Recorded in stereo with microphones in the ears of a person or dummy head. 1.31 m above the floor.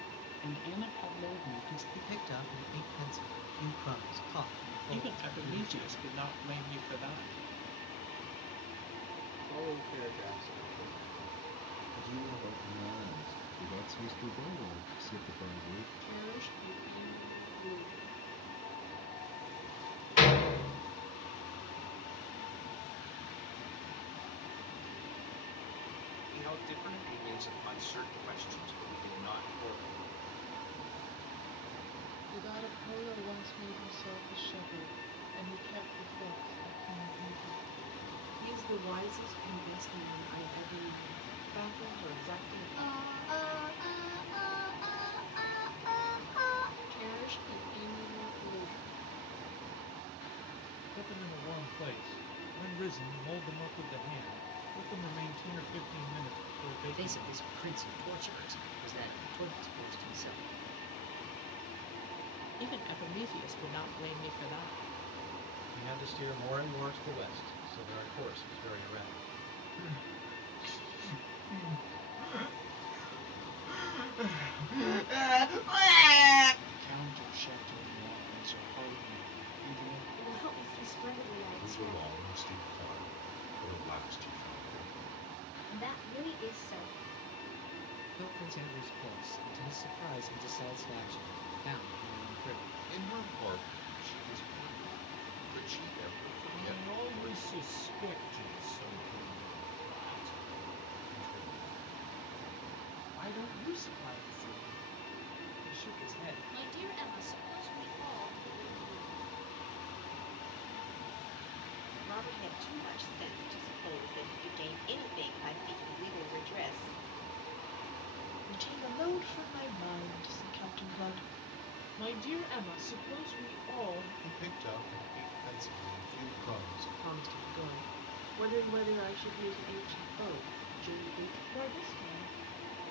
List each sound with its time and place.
0.4 s a woman speaking: 35° left (ahead or behind), 0.6 m
1.9 s a man speaking: 80° left, 0.7 m
4.9 s a woman speaking: 35° right (ahead or behind), 0.6 m
9.4 s a man speaking: 35° right (ahead or behind), 0.8 m
11.9 s a man speaking: 70° right (ahead or behind), 0.9 m
13.6 s a man speaking: 50° left (ahead or behind), 1.6 m
16.0 s a woman speaking: 75° left (ahead or behind), 0.9 m
20.2 s a door slam: 35° left (ahead or behind), 1.0 m
26.3 s a man speaking: 60° left (ahead or behind), 1.1 m
32.3 s a woman speaking: 30° right (ahead or behind), 1.0 m
38.4 s a woman speaking: 75° right (ahead or behind), 0.6 m
41.4 s a woman speaking: 60° left (ahead or behind), 1.2 m
42.8 s singing: 35° left (ahead or behind), 1.8 m
46.9 s a woman speaking: 55° left (ahead or behind), 0.9 m
51.0 s a man speaking: 30° left (ahead or behind), 0.5 m
56.8 s a man speaking: 75° right (ahead or behind), 0.7 m
62.6 s a woman speaking: 25° left (ahead or behind), 0.6 m
65.7 s a man speaking: 35° right (ahead or behind), 1.2 m
69.8 s crying: 5° right (ahead or behind), 0.6 m
76.6 s a man speaking: 45° right (ahead or behind), 0.7 m
80.2 s a woman speaking: 55° left (ahead or behind), 1.3 m
81.6 s a man speaking: 55° left (ahead or behind), 1.1 m
85.7 s a woman speaking: 35° left (ahead or behind), 0.8 m
88.2 s a man speaking: 25° left (ahead or behind), 0.5 m
92.9 s a man speaking: 70° left (ahead or behind), 1.1 m
96.5 s a man speaking: 40° right (ahead or behind), 1.2 m
103.1 s a woman speaking: 10° left (ahead or behind), 1.0 m
106.5 s a woman speaking: 55° right (ahead or behind), 0.7 m
112.0 s a woman speaking: 60° left (ahead or behind), 1.1 m
118.5 s a woman speaking: 65° left (ahead or behind), 1.3 m
122.0 s a woman speaking: 15° left (ahead or behind), 0.8 m
124.2 s a man speaking: 70° left (ahead or behind), 1.1 m
127.0 s a woman speaking: 75° right (ahead or behind), 0.6 m
131.5 s a woman speaking: 40° left (ahead or behind), 0.5 m